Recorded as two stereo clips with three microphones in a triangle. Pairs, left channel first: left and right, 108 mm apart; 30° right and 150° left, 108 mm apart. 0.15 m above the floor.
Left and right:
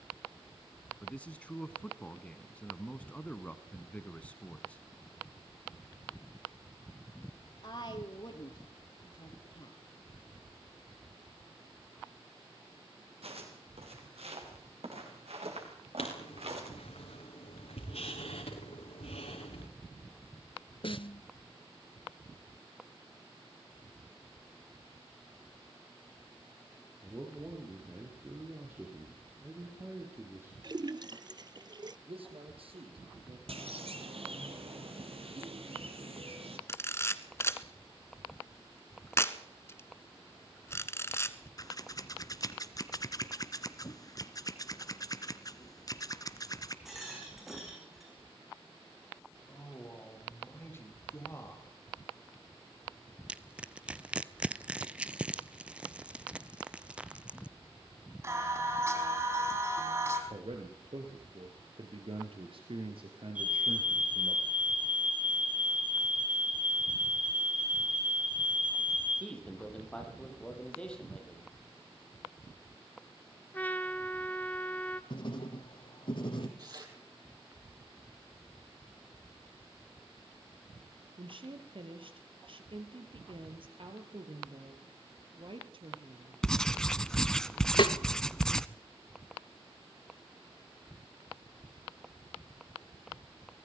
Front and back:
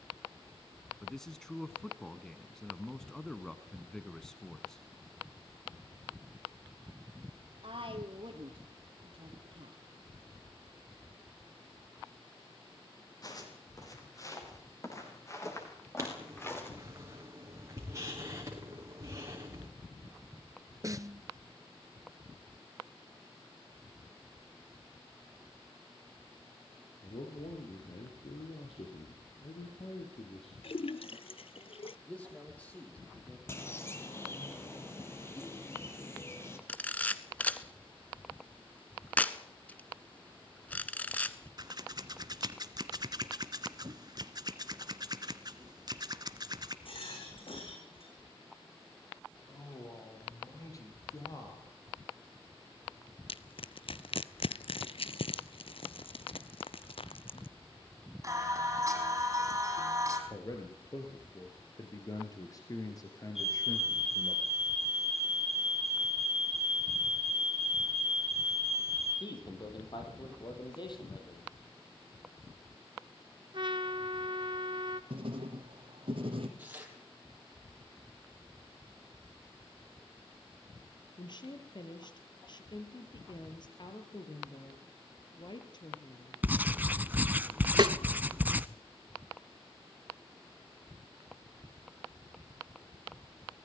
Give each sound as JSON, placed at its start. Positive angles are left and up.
{"t": 1.0, "sound": "a man speaking", "azimuth_deg": 45, "distance_m": 1.0}
{"t": 7.6, "sound": "a woman speaking", "azimuth_deg": 125, "distance_m": 3.0}
{"t": 13.2, "sound": "footsteps", "azimuth_deg": -80, "distance_m": 8.5}
{"t": 16.0, "sound": "writing", "azimuth_deg": 90, "distance_m": 5.5}
{"t": 20.8, "sound": "a snare drum", "azimuth_deg": 100, "distance_m": 0.7}
{"t": 27.0, "sound": "a man speaking", "azimuth_deg": -25, "distance_m": 5.0}
{"t": 30.6, "sound": "a splash", "azimuth_deg": -45, "distance_m": 0.7}
{"t": 32.1, "sound": "a man speaking", "azimuth_deg": -105, "distance_m": 5.0}
{"t": 33.5, "sound": "a bird", "azimuth_deg": -95, "distance_m": 4.5}
{"t": 36.7, "sound": "a camera shutter", "azimuth_deg": 40, "distance_m": 1.3}
{"t": 41.6, "sound": "scissors", "azimuth_deg": 125, "distance_m": 1.2}
{"t": 46.9, "sound": "a rattle", "azimuth_deg": -5, "distance_m": 8.5}
{"t": 49.5, "sound": "a man speaking", "azimuth_deg": 25, "distance_m": 5.5}
{"t": 53.3, "sound": "crushing", "azimuth_deg": -10, "distance_m": 0.7}
{"t": 58.2, "sound": "singing", "azimuth_deg": -150, "distance_m": 5.0}
{"t": 60.3, "sound": "a man speaking", "azimuth_deg": -80, "distance_m": 3.0}
{"t": 63.4, "sound": "a fire alarm", "azimuth_deg": -15, "distance_m": 10.0}
{"t": 69.2, "sound": "a man speaking", "azimuth_deg": 10, "distance_m": 6.0}
{"t": 73.5, "sound": "a trumpet", "azimuth_deg": 160, "distance_m": 1.1}
{"t": 75.1, "sound": "writing", "azimuth_deg": 125, "distance_m": 3.0}
{"t": 76.6, "sound": "tearing paper", "azimuth_deg": -140, "distance_m": 4.0}
{"t": 81.2, "sound": "a woman speaking", "azimuth_deg": -65, "distance_m": 3.0}
{"t": 86.4, "sound": "writing", "azimuth_deg": 155, "distance_m": 0.7}
{"t": 87.8, "sound": "a snare drum", "azimuth_deg": 115, "distance_m": 1.0}